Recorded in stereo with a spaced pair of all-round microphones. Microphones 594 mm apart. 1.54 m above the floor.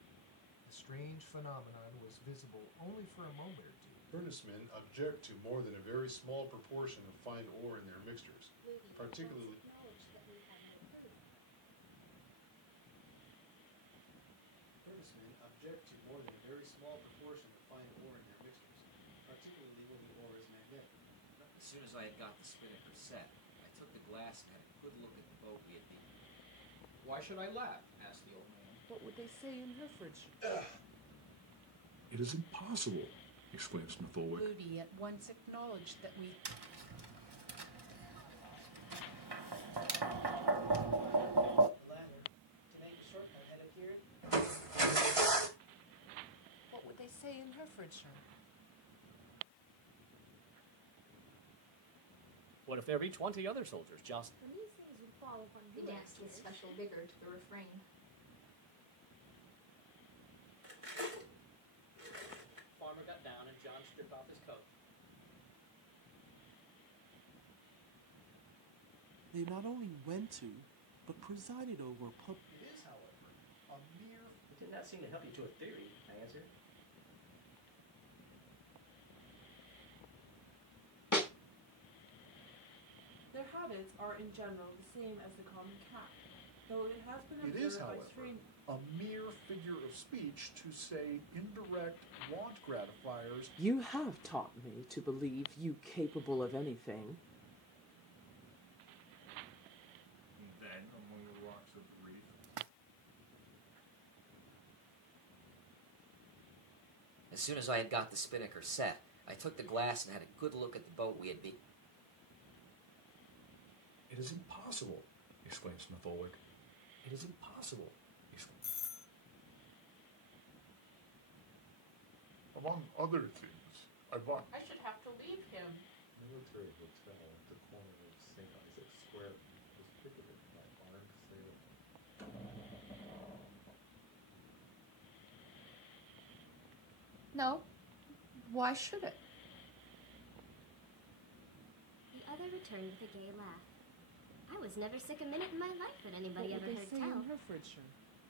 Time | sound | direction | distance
0.7 | a man speaking | 50° left (ahead or behind) | 0.9 m
4.1 | a man speaking | 80° right | 2.5 m
8.6 | a woman speaking | 75° right (ahead or behind) | 4.5 m
14.8 | a man speaking | 75° right (ahead or behind) | 3 m
21.5 | a man speaking | 70° right (ahead or behind) | 2.5 m
27.0 | a man speaking | 15° right (ahead or behind) | 3 m
28.9 | a woman speaking | 5° right (ahead or behind) | 0.6 m
30.4 | a gasp | 60° right (ahead or behind) | 5 m
32.1 | a man speaking | 25° right (ahead or behind) | 0.9 m
34.3 | a woman speaking | 60° right (ahead or behind) | 1.1 m
36.5 | tapping | 40° right (ahead or behind) | 0.8 m
41.8 | a man speaking | 85° right | 4 m
44.2 | crushing | 60° right (ahead or behind) | 2 m
46.7 | a woman speaking | 50° left (ahead or behind) | 0.8 m
52.7 | a man speaking | 75° right (ahead or behind) | 0.8 m
54.4 | a woman speaking | 80° right | 1.2 m
55.8 | a woman speaking | 80° right | 5 m
60.6 | cutlery clinking | 60° right (ahead or behind) | 1.6 m
62.7 | a man speaking | 70° right (ahead or behind) | 3.5 m
69.3 | a woman speaking | 40° right (ahead or behind) | 0.6 m
72.5 | a man speaking | 60° right (ahead or behind) | 5.5 m
74.5 | a man speaking | 40° right (ahead or behind) | 3.5 m
81.1 | a snare drum | 30° left (ahead or behind) | 1.2 m
83.3 | a woman speaking | 60° right (ahead or behind) | 3 m
87.4 | a man speaking | 75° right (ahead or behind) | 1.3 m
93.6 | a woman speaking | centre (ahead or behind) | 0.5 m
100.4 | a man speaking | 70° right (ahead or behind) | 2.5 m
102.4 | a splash | 60° right (ahead or behind) | 0.5 m
107.3 | a man speaking | 60° right (ahead or behind) | 1.2 m
114.1 | a man speaking | 75° right (ahead or behind) | 1.8 m
117.0 | a man speaking | 60° right (ahead or behind) | 1.1 m
118.6 | a doorbell | 25° left (ahead or behind) | 0.8 m
122.5 | a man speaking | 70° right (ahead or behind) | 1.2 m
124.5 | a woman speaking | 85° right | 4.5 m
126.2 | a man speaking | 80° right | 4.5 m
132.2 | a squeak | 5° left (ahead or behind) | 3 m
137.3 | a woman speaking | 5° right (ahead or behind) | 0.8 m
142.1 | a woman speaking | 20° right (ahead or behind) | 0.9 m
146.4 | a woman speaking | 65° right (ahead or behind) | 0.6 m